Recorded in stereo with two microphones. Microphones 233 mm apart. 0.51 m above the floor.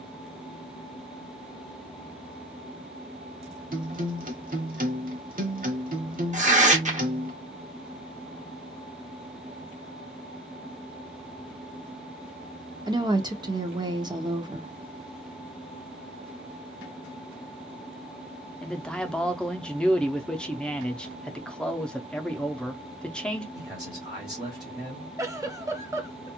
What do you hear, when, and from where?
3.7 s a guitar: 40° right (ahead or behind), 1.0 m
6.3 s tearing paper: 30° right (ahead or behind), 1.0 m
12.9 s a woman speaking: 20° right (ahead or behind), 0.8 m
18.6 s a man speaking: 5° left (ahead or behind), 0.6 m
23.6 s a man speaking: 20° right (ahead or behind), 1.3 m
25.2 s a giggle: 15° right (ahead or behind), 0.7 m